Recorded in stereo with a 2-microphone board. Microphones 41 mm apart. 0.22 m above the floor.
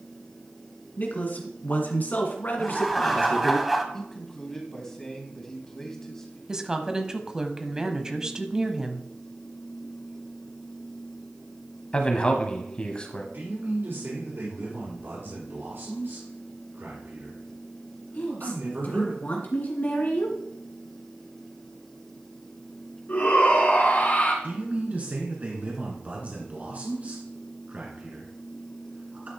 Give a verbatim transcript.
Nicholas was himself rather surprised. He concluded by saying that he placed his feet. His confidential clerk and manager stood near him. Heaven help me, he exclaimed. Do you mean to say that they live on buds and blossoms? Cried Peter. Yes. I've never heard. Do you want me to marry you? Do you mean to say that they live on buds and blossoms? Cried Peter. I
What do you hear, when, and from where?
1.0 s a man speaking: 45° left (ahead or behind), 2.0 m
2.6 s laughter: 5° right (ahead or behind), 1.3 m
3.9 s a man speaking: 10° left (ahead or behind), 1.8 m
6.5 s a woman speaking: 20° right (ahead or behind), 1.0 m
11.9 s a man speaking: 25° left (ahead or behind), 1.1 m
13.3 s a man speaking: 60° right (ahead or behind), 5 m
18.1 s a woman speaking: 40° left (ahead or behind), 2.5 m
23.1 s a shout: 40° left (ahead or behind), 2 m
24.4 s a man speaking: 40° right (ahead or behind), 2 m